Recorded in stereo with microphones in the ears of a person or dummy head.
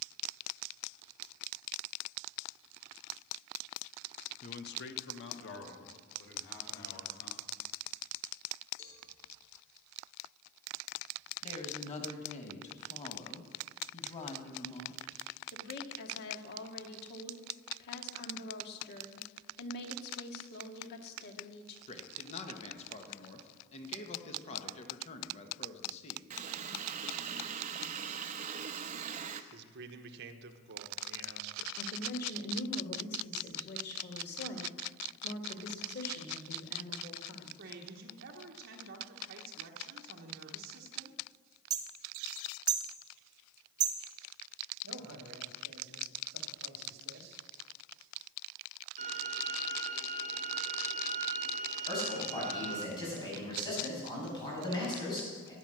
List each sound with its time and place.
4.4 s a man speaking: 35° left (ahead or behind), 0.9 m; by 7.3 s 60° left (ahead or behind), 4 m
8.8 s a cowbell: 70° left (ahead or behind), 3 m
11.4 s a woman speaking: 35° left (ahead or behind), 1.8 m
15.5 s a woman speaking: 55° left (ahead or behind), 2.0 m
21.9 s a man speaking: 35° left (ahead or behind), 1.7 m
26.3 s a running tap: 40° right (ahead or behind), 0.7 m
29.5 s a man speaking: 55° right (ahead or behind), 1.2 m
31.8 s a woman speaking: 50° left (ahead or behind), 2 m
37.6 s a woman speaking: 50° right (ahead or behind), 1.4 m
41.7 s hammering: 25° right (ahead or behind), 0.6 m
44.8 s a man speaking: 55° right (ahead or behind), 2.5 m
49.0 s a violin: 35° right (ahead or behind), 1.7 m
51.9 s a man speaking: 25° left (ahead or behind), 7 m